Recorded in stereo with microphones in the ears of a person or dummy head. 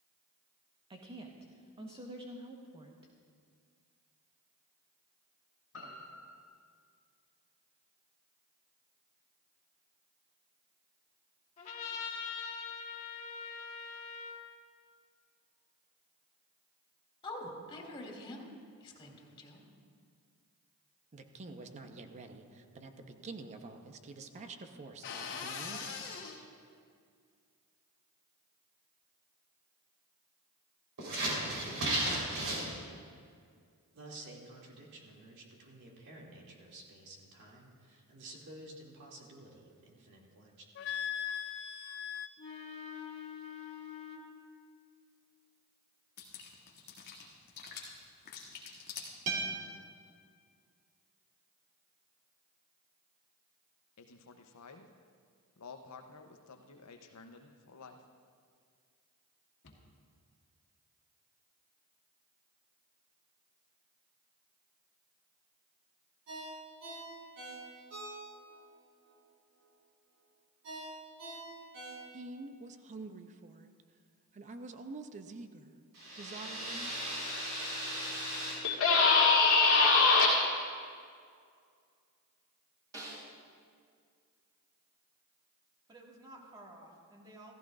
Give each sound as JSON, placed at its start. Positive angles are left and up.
{"t": 0.9, "sound": "a woman speaking", "side_deg": -25, "distance_m": 1.2}
{"t": 5.7, "sound": "a piano", "side_deg": 65, "distance_m": 3.0}
{"t": 11.6, "sound": "a trumpet", "side_deg": 40, "distance_m": 1.9}
{"t": 17.2, "sound": "a woman speaking", "side_deg": 25, "distance_m": 2.5}
{"t": 21.1, "sound": "a man speaking", "side_deg": -35, "distance_m": 1.0}
{"t": 25.0, "sound": "a cupboard door", "side_deg": 55, "distance_m": 1.2}
{"t": 31.0, "sound": "scissors", "side_deg": -65, "distance_m": 4.0}
{"t": 33.9, "sound": "a man speaking", "side_deg": -60, "distance_m": 2.5}
{"t": 40.8, "sound": "a flute", "side_deg": 50, "distance_m": 0.6}
{"t": 42.4, "sound": "a flute", "side_deg": 35, "distance_m": 2.5}
{"t": 46.2, "sound": "dripping", "side_deg": 45, "distance_m": 1.3}
{"t": 49.3, "sound": "a guitar", "side_deg": -40, "distance_m": 2.5}
{"t": 54.0, "sound": "a man speaking", "side_deg": 75, "distance_m": 0.9}
{"t": 59.6, "sound": "a cupboard door", "side_deg": 65, "distance_m": 1.7}
{"t": 66.3, "sound": "a ringtone", "side_deg": -70, "distance_m": 5.0}
{"t": 72.1, "sound": "a woman speaking", "side_deg": -35, "distance_m": 0.7}
{"t": 75.9, "sound": "a hair dryer", "side_deg": -75, "distance_m": 5.0}
{"t": 78.6, "sound": "a scream", "side_deg": 65, "distance_m": 2.0}
{"t": 82.9, "sound": "a snare drum", "side_deg": -20, "distance_m": 4.5}
{"t": 85.9, "sound": "a woman speaking", "side_deg": -20, "distance_m": 2.0}